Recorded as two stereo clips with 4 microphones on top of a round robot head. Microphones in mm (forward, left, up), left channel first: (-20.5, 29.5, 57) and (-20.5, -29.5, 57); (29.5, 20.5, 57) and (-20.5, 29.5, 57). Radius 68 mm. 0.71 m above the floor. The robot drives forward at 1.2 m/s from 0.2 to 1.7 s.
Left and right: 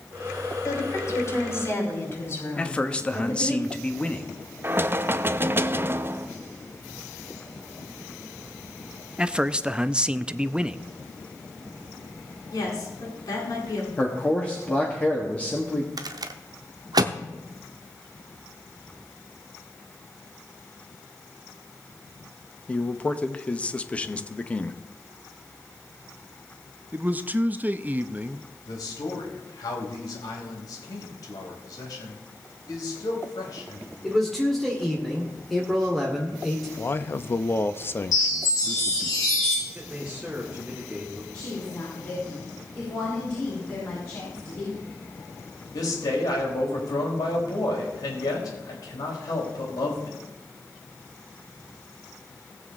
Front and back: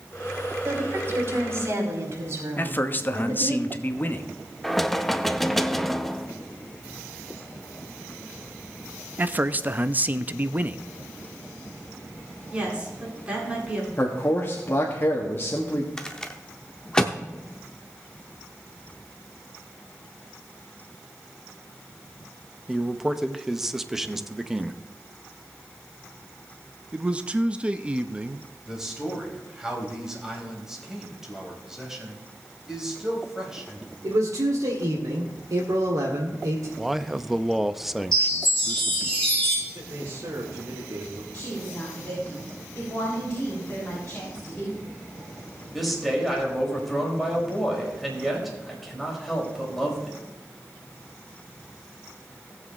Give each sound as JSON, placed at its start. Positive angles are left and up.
{"t": 0.7, "sound": "a woman speaking", "azimuth_deg": 125, "distance_m": 4.0}
{"t": 2.6, "sound": "a man speaking", "azimuth_deg": 25, "distance_m": 1.2}
{"t": 4.6, "sound": "knocking", "azimuth_deg": -95, "distance_m": 0.7}
{"t": 9.2, "sound": "a man speaking", "azimuth_deg": -155, "distance_m": 0.5}
{"t": 12.5, "sound": "a woman speaking", "azimuth_deg": 100, "distance_m": 6.5}
{"t": 14.0, "sound": "a man speaking", "azimuth_deg": 25, "distance_m": 1.5}
{"t": 16.0, "sound": "a rattle", "azimuth_deg": -90, "distance_m": 0.8}
{"t": 22.7, "sound": "a man speaking", "azimuth_deg": 100, "distance_m": 0.9}
{"t": 26.9, "sound": "a man speaking", "azimuth_deg": -135, "distance_m": 0.6}
{"t": 28.7, "sound": "a man speaking", "azimuth_deg": 90, "distance_m": 3.5}
{"t": 34.0, "sound": "a man speaking", "azimuth_deg": 180, "distance_m": 2.0}
{"t": 36.8, "sound": "a man speaking", "azimuth_deg": 85, "distance_m": 0.7}
{"t": 38.1, "sound": "a chime", "azimuth_deg": 70, "distance_m": 6.5}
{"t": 39.7, "sound": "a man speaking", "azimuth_deg": -165, "distance_m": 3.0}
{"t": 41.3, "sound": "a woman speaking", "azimuth_deg": 55, "distance_m": 6.0}
{"t": 45.7, "sound": "a man speaking", "azimuth_deg": 80, "distance_m": 4.5}